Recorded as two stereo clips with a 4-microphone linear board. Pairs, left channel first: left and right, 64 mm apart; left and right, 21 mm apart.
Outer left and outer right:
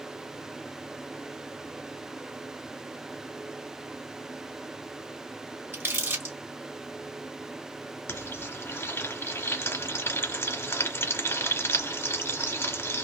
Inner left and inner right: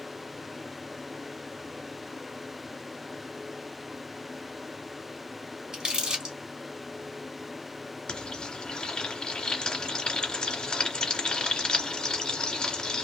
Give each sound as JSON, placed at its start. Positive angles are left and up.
{"t": 5.7, "sound": "crumpling", "side_deg": -35, "distance_m": 1.9}
{"t": 8.1, "sound": "frying", "side_deg": 45, "distance_m": 1.3}